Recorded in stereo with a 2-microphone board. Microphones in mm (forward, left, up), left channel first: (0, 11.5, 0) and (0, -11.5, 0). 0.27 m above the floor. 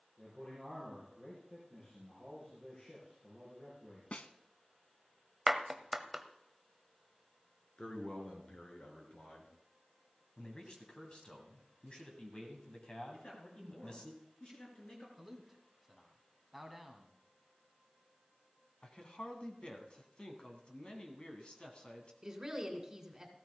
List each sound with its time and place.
0.2 s a man speaking: 35° left (ahead or behind), 5 m
4.1 s a snare drum: 65° left (ahead or behind), 0.6 m
5.5 s a clap: 10° right (ahead or behind), 0.7 m
7.8 s a man speaking: 55° left (ahead or behind), 3.5 m
10.4 s a man speaking: 40° left (ahead or behind), 2 m
13.1 s a man speaking: 45° left (ahead or behind), 4.5 m
15.2 s a man speaking: 5° right (ahead or behind), 1.8 m
18.8 s a man speaking: 50° left (ahead or behind), 1.7 m
22.2 s a woman speaking: 20° right (ahead or behind), 2.5 m